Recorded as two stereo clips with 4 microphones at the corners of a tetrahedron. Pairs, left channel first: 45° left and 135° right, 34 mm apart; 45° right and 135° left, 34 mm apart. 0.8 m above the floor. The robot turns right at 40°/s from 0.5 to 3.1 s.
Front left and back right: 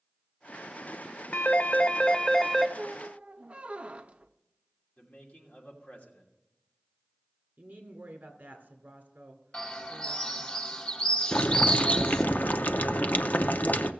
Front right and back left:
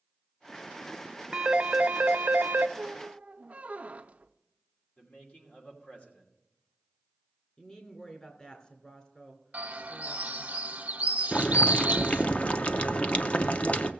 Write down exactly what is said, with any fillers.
The making of a president. "You needn't worry about that," said Roscoe, and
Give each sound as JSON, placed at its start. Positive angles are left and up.
{"t": 1.3, "sound": "a phone ringing", "azimuth_deg": 80, "distance_m": 0.7}
{"t": 2.8, "sound": "a squeak", "azimuth_deg": 165, "distance_m": 0.5}
{"t": 5.0, "sound": "a man speaking", "azimuth_deg": -5, "distance_m": 3.0}
{"t": 7.6, "sound": "a woman speaking", "azimuth_deg": -110, "distance_m": 2.5}
{"t": 9.5, "sound": "a bird", "azimuth_deg": 100, "distance_m": 1.3}
{"t": 11.3, "sound": "boiling", "azimuth_deg": 10, "distance_m": 0.6}